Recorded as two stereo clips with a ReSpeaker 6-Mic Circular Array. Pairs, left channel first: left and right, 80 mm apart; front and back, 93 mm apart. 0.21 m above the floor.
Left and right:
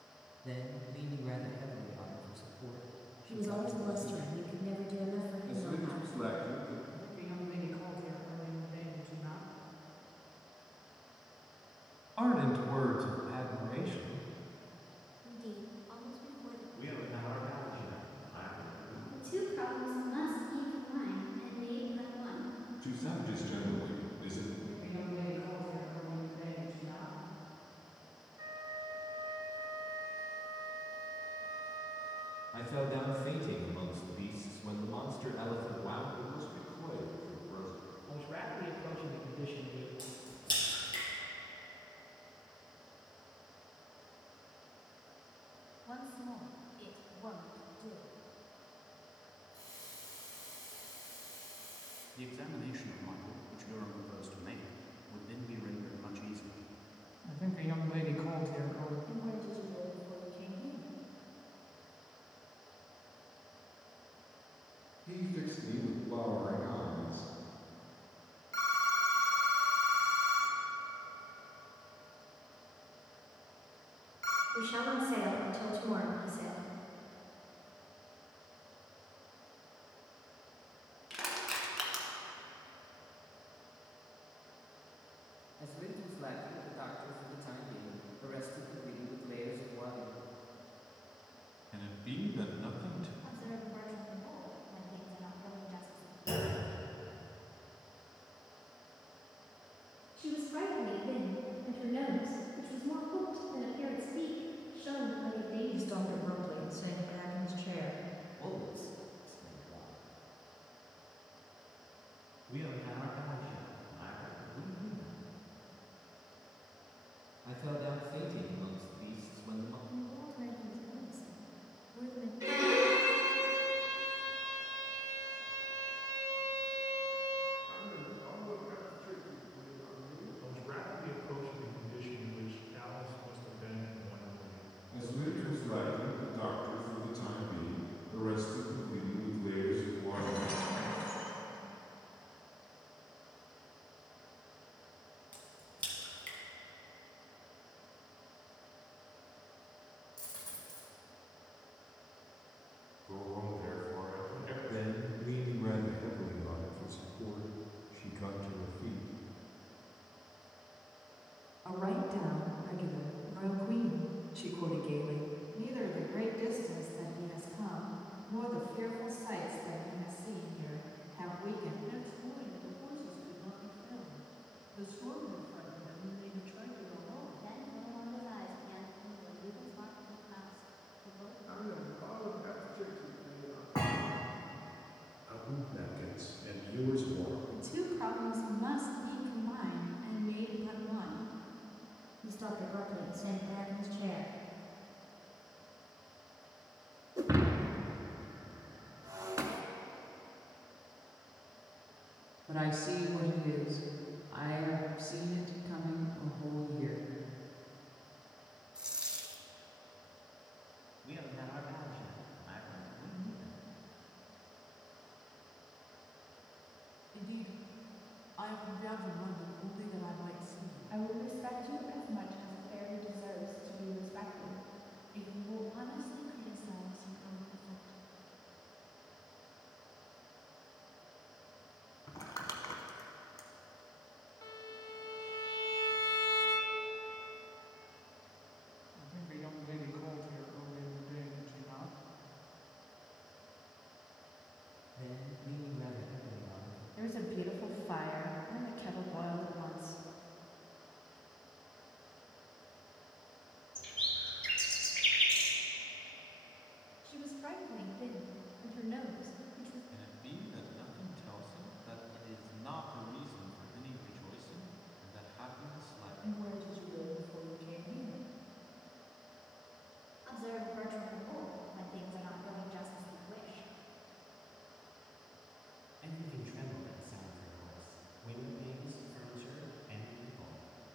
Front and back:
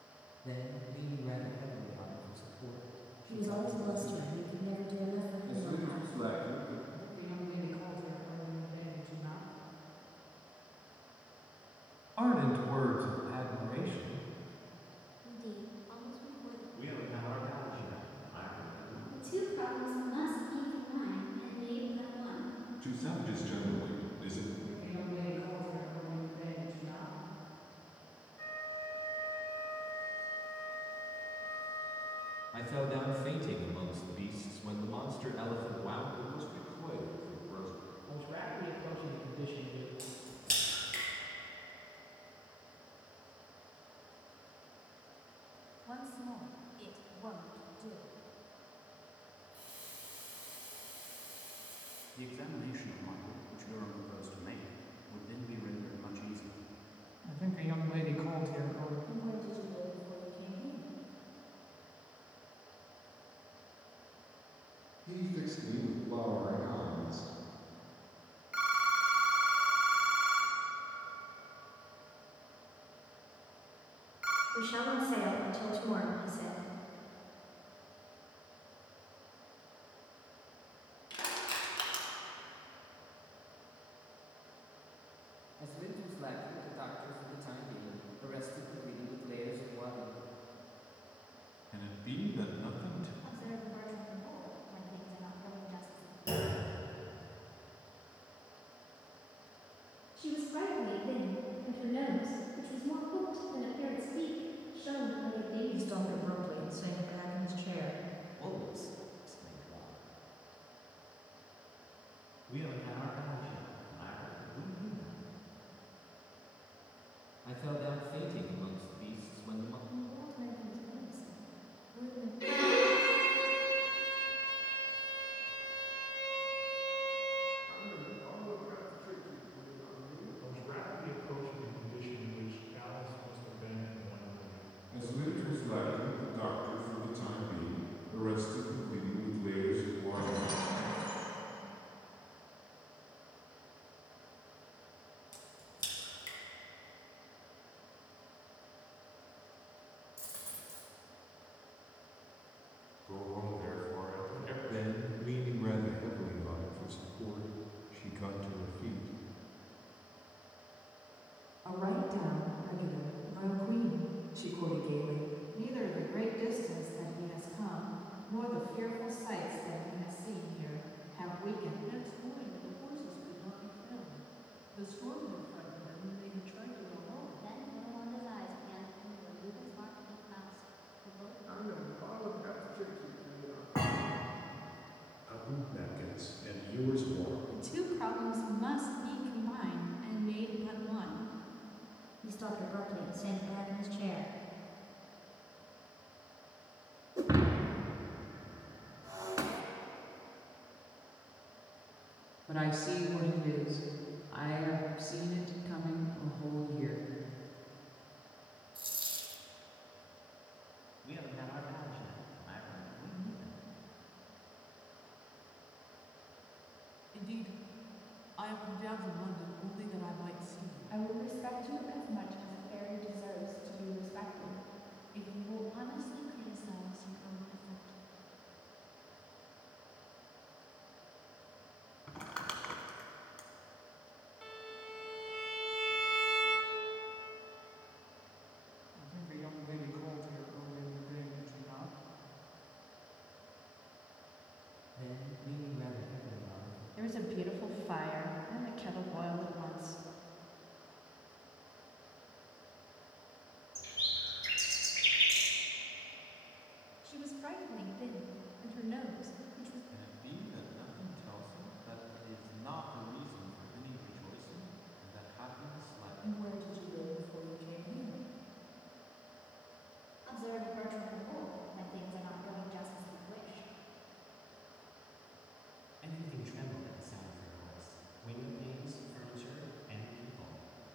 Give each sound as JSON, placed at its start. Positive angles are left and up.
{"t": 0.4, "sound": "a man speaking", "azimuth_deg": -5, "distance_m": 1.2}
{"t": 3.3, "sound": "a woman speaking", "azimuth_deg": -170, "distance_m": 1.8}
{"t": 5.5, "sound": "a man speaking", "azimuth_deg": 175, "distance_m": 2.5}
{"t": 6.9, "sound": "a woman speaking", "azimuth_deg": 150, "distance_m": 2.5}
{"t": 12.2, "sound": "a man speaking", "azimuth_deg": -160, "distance_m": 1.2}
{"t": 15.2, "sound": "a woman speaking", "azimuth_deg": -5, "distance_m": 1.6}
{"t": 16.8, "sound": "a man speaking", "azimuth_deg": 40, "distance_m": 3.0}
{"t": 19.1, "sound": "a woman speaking", "azimuth_deg": 15, "distance_m": 3.0}
{"t": 22.8, "sound": "a man speaking", "azimuth_deg": 80, "distance_m": 3.0}
{"t": 24.5, "sound": "a woman speaking", "azimuth_deg": 115, "distance_m": 2.5}
{"t": 28.4, "sound": "a flute", "azimuth_deg": -55, "distance_m": 0.6}
{"t": 32.5, "sound": "a man speaking", "azimuth_deg": 85, "distance_m": 1.6}
{"t": 36.2, "sound": "a man speaking", "azimuth_deg": 100, "distance_m": 2.0}
{"t": 38.1, "sound": "a man speaking", "azimuth_deg": 165, "distance_m": 1.8}
{"t": 40.0, "sound": "a crack", "azimuth_deg": 85, "distance_m": 3.0}
{"t": 45.9, "sound": "a woman speaking", "azimuth_deg": 110, "distance_m": 1.0}
{"t": 49.5, "sound": "a running tap", "azimuth_deg": 110, "distance_m": 1.6}
{"t": 52.1, "sound": "a man speaking", "azimuth_deg": -5, "distance_m": 1.1}
{"t": 57.2, "sound": "a woman speaking", "azimuth_deg": 130, "distance_m": 1.0}
{"t": 59.1, "sound": "a woman speaking", "azimuth_deg": -175, "distance_m": 1.6}
{"t": 65.1, "sound": "a man speaking", "azimuth_deg": 145, "distance_m": 2.0}
{"t": 68.5, "sound": "a phone ringing", "azimuth_deg": 110, "distance_m": 0.8}
{"t": 74.5, "sound": "a woman speaking", "azimuth_deg": -35, "distance_m": 2.5}
{"t": 81.1, "sound": "crushing", "azimuth_deg": -5, "distance_m": 1.5}
{"t": 85.6, "sound": "a man speaking", "azimuth_deg": 130, "distance_m": 1.9}
{"t": 91.7, "sound": "a man speaking", "azimuth_deg": -20, "distance_m": 1.2}
{"t": 93.2, "sound": "a woman speaking", "azimuth_deg": 35, "distance_m": 2.0}
{"t": 96.3, "sound": "a clunk", "azimuth_deg": 45, "distance_m": 3.0}
{"t": 100.2, "sound": "a woman speaking", "azimuth_deg": 20, "distance_m": 2.0}
{"t": 105.7, "sound": "a woman speaking", "azimuth_deg": 125, "distance_m": 1.8}
{"t": 108.4, "sound": "a man speaking", "azimuth_deg": 105, "distance_m": 1.4}
{"t": 112.5, "sound": "a man speaking", "azimuth_deg": -45, "distance_m": 1.6}
{"t": 117.5, "sound": "a man speaking", "azimuth_deg": -60, "distance_m": 1.9}
{"t": 119.9, "sound": "a woman speaking", "azimuth_deg": 180, "distance_m": 1.6}
{"t": 122.4, "sound": "a violin", "azimuth_deg": -40, "distance_m": 2.0}
{"t": 127.7, "sound": "a man speaking", "azimuth_deg": -35, "distance_m": 1.5}
{"t": 130.4, "sound": "a man speaking", "azimuth_deg": 0, "distance_m": 2.5}
{"t": 134.9, "sound": "a man speaking", "azimuth_deg": 120, "distance_m": 3.0}
{"t": 140.1, "sound": "a rattle", "azimuth_deg": 160, "distance_m": 3.0}
{"t": 145.3, "sound": "a crack", "azimuth_deg": 25, "distance_m": 1.6}
{"t": 150.2, "sound": "a dropped coin", "azimuth_deg": 115, "distance_m": 3.0}
{"t": 153.1, "sound": "a man speaking", "azimuth_deg": -90, "distance_m": 1.5}
{"t": 154.7, "sound": "a man speaking", "azimuth_deg": 80, "distance_m": 1.3}
{"t": 161.7, "sound": "a woman speaking", "azimuth_deg": 180, "distance_m": 1.6}
{"t": 165.5, "sound": "a woman speaking", "azimuth_deg": -60, "distance_m": 1.7}
{"t": 171.8, "sound": "a woman speaking", "azimuth_deg": -125, "distance_m": 1.4}
{"t": 177.4, "sound": "a woman speaking", "azimuth_deg": 80, "distance_m": 1.6}
{"t": 181.5, "sound": "a man speaking", "azimuth_deg": 115, "distance_m": 2.5}
{"t": 183.8, "sound": "a thud", "azimuth_deg": 50, "distance_m": 3.0}
{"t": 185.3, "sound": "a man speaking", "azimuth_deg": -40, "distance_m": 1.8}
{"t": 187.5, "sound": "a woman speaking", "azimuth_deg": -100, "distance_m": 1.2}
{"t": 192.2, "sound": "a woman speaking", "azimuth_deg": -70, "distance_m": 1.8}
{"t": 197.2, "sound": "breaking glass", "azimuth_deg": -130, "distance_m": 0.6}
{"t": 202.5, "sound": "a woman speaking", "azimuth_deg": -60, "distance_m": 1.2}
{"t": 208.8, "sound": "a dropped coin", "azimuth_deg": -170, "distance_m": 0.6}
{"t": 211.0, "sound": "a man speaking", "azimuth_deg": -45, "distance_m": 1.0}
{"t": 217.1, "sound": "a woman speaking", "azimuth_deg": 85, "distance_m": 1.1}
{"t": 220.9, "sound": "a woman speaking", "azimuth_deg": -55, "distance_m": 1.4}
{"t": 225.7, "sound": "a woman speaking", "azimuth_deg": 70, "distance_m": 1.3}
{"t": 232.1, "sound": "crumpling", "azimuth_deg": 75, "distance_m": 0.7}
{"t": 234.4, "sound": "a violin", "azimuth_deg": 95, "distance_m": 0.5}
{"t": 238.9, "sound": "a woman speaking", "azimuth_deg": 150, "distance_m": 1.1}
{"t": 245.0, "sound": "a man speaking", "azimuth_deg": -120, "distance_m": 1.6}
{"t": 247.0, "sound": "a woman speaking", "azimuth_deg": 105, "distance_m": 1.1}
{"t": 253.8, "sound": "a bird", "azimuth_deg": 20, "distance_m": 1.4}
{"t": 257.0, "sound": "a woman speaking", "azimuth_deg": 115, "distance_m": 1.1}
{"t": 259.9, "sound": "a man speaking", "azimuth_deg": 180, "distance_m": 1.1}
{"t": 266.2, "sound": "a woman speaking", "azimuth_deg": -35, "distance_m": 1.5}
{"t": 270.2, "sound": "a woman speaking", "azimuth_deg": 10, "distance_m": 3.0}
{"t": 276.0, "sound": "a man speaking", "azimuth_deg": -105, "distance_m": 1.5}